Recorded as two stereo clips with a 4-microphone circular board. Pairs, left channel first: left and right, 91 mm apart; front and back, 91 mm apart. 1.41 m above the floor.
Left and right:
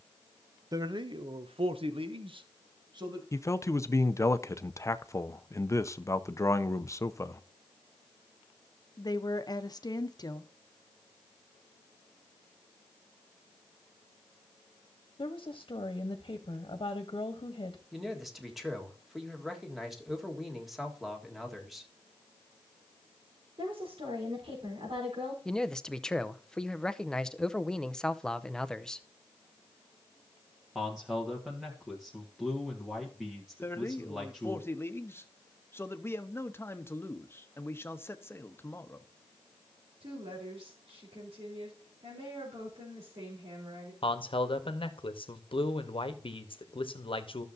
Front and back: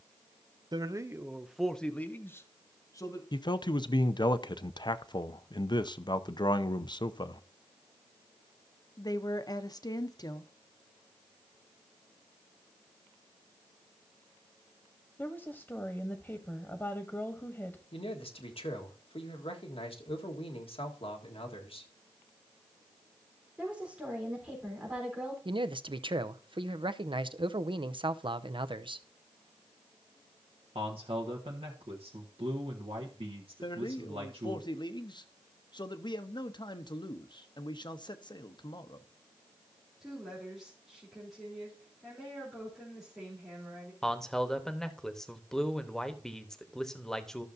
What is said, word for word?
thirty or forty leagues, so that... He felt he was being delicate and tactful in this about the drawing-room sofa. They were at a standstill. There was a story in the paper about a girl who had... You know this to be true, for you have recognized overweening self-love in others. There was a story in the paper about a girl... You know this to be true, for you have recognized overweening self-love in others. Hans held up a necklace of blue and white beads that glistened like jewels. Forty leagues, so that we have no time to lose, and we shall set sail tomorrow. Two letters, she continued, and they are both in the same handwriting. Hans held up a necklace of blue and white beads that glistened like jewels.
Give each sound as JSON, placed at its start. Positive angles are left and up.
{"t": 0.7, "sound": "a man speaking", "azimuth_deg": -140, "distance_m": 0.7}
{"t": 3.3, "sound": "a man speaking", "azimuth_deg": 35, "distance_m": 0.5}
{"t": 9.0, "sound": "a woman speaking", "azimuth_deg": 45, "distance_m": 0.7}
{"t": 15.2, "sound": "a woman speaking", "azimuth_deg": 70, "distance_m": 1.1}
{"t": 17.9, "sound": "a man speaking", "azimuth_deg": 0, "distance_m": 1.6}
{"t": 23.6, "sound": "a woman speaking", "azimuth_deg": -100, "distance_m": 4.0}
{"t": 25.4, "sound": "a man speaking", "azimuth_deg": 170, "distance_m": 0.5}
{"t": 30.8, "sound": "a man speaking", "azimuth_deg": -175, "distance_m": 1.4}
{"t": 33.6, "sound": "a man speaking", "azimuth_deg": 30, "distance_m": 0.8}
{"t": 40.0, "sound": "a woman speaking", "azimuth_deg": -90, "distance_m": 3.5}
{"t": 44.0, "sound": "a man speaking", "azimuth_deg": 85, "distance_m": 1.0}